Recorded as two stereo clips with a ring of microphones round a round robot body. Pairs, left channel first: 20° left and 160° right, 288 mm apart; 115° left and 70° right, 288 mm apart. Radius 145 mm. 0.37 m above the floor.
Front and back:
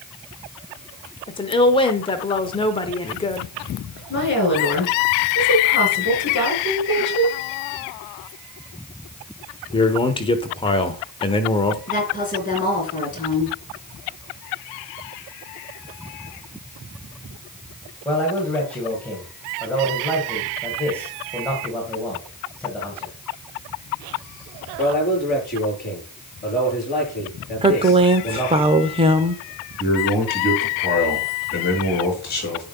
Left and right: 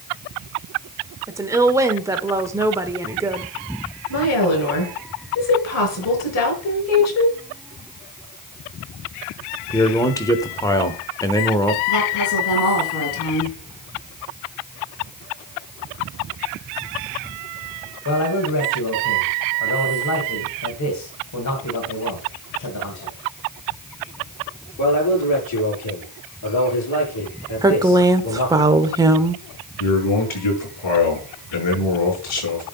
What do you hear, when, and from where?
1.3 s a woman speaking: 10° right, 1.0 m
4.1 s a woman speaking: 75° left, 5.5 m
9.7 s a man speaking: 55° left, 1.1 m
11.9 s a woman speaking: 85° left, 4 m
18.1 s a man speaking: 105° left, 2.5 m
24.8 s a man speaking: 85° left, 6 m
27.6 s a woman speaking: 125° right, 0.8 m
29.8 s a man speaking: 80° left, 6 m